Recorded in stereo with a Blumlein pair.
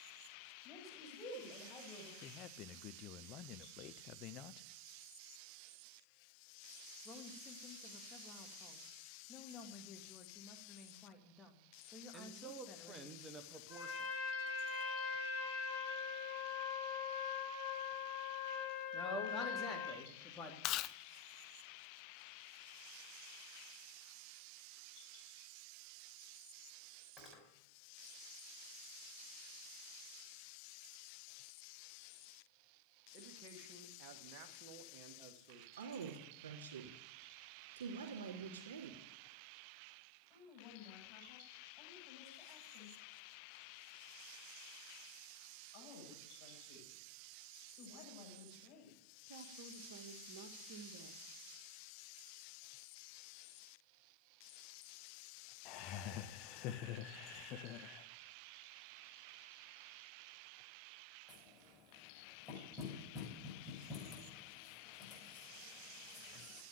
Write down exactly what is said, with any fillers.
Yes, it is really. I have really. They have been a good deal in London of late, have they not? Growing symptoms of a febrile pulse. No, no, my dear George, you must remain quiet and dumb. So your eyes will better. Trends in a proportion. No, not exactly, replied. Education as national and as social. Oh, Rashid. To what am I betrayed? Only one more, Papa. Only for Mister Estes. Oh, Rashid. To what am I betrayed? Capital decided not to there.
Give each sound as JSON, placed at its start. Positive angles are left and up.
{"t": 0.7, "sound": "a man speaking", "azimuth_deg": 20, "distance_m": 8.0}
{"t": 2.2, "sound": "a man speaking", "azimuth_deg": 35, "distance_m": 0.7}
{"t": 7.0, "sound": "a woman speaking", "azimuth_deg": 10, "distance_m": 2.0}
{"t": 12.1, "sound": "a man speaking", "azimuth_deg": -25, "distance_m": 1.1}
{"t": 13.7, "sound": "a trumpet", "azimuth_deg": 50, "distance_m": 6.0}
{"t": 18.9, "sound": "a man speaking", "azimuth_deg": 10, "distance_m": 3.0}
{"t": 20.6, "sound": "chewing", "azimuth_deg": 35, "distance_m": 0.5}
{"t": 27.2, "sound": "cutlery clinking", "azimuth_deg": 10, "distance_m": 6.0}
{"t": 33.1, "sound": "a man speaking", "azimuth_deg": -35, "distance_m": 1.9}
{"t": 35.8, "sound": "a woman speaking", "azimuth_deg": -60, "distance_m": 3.0}
{"t": 40.3, "sound": "a woman speaking", "azimuth_deg": 20, "distance_m": 8.0}
{"t": 45.7, "sound": "a woman speaking", "azimuth_deg": 40, "distance_m": 7.5}
{"t": 49.3, "sound": "a woman speaking", "azimuth_deg": -55, "distance_m": 1.8}
{"t": 55.6, "sound": "laughter", "azimuth_deg": 40, "distance_m": 0.8}
{"t": 61.3, "sound": "knocking", "azimuth_deg": 15, "distance_m": 6.5}